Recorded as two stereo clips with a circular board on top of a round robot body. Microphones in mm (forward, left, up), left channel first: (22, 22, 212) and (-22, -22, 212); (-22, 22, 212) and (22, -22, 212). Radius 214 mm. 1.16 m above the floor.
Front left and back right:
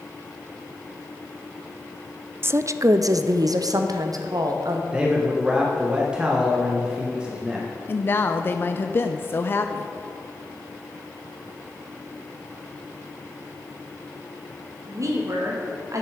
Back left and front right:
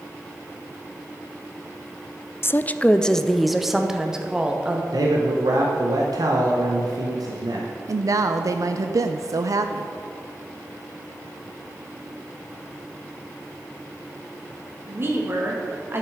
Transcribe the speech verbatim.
Such goods as these are sometimes called unclean. David would wrap the wet towel around Phoenix's neck. And now they might have been so happy. We were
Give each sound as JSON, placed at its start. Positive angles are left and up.
{"t": 2.4, "sound": "a woman speaking", "azimuth_deg": 180, "distance_m": 0.6}
{"t": 4.9, "sound": "a man speaking", "azimuth_deg": -60, "distance_m": 1.4}
{"t": 7.9, "sound": "a woman speaking", "azimuth_deg": -10, "distance_m": 0.5}
{"t": 14.9, "sound": "a woman speaking", "azimuth_deg": -100, "distance_m": 1.8}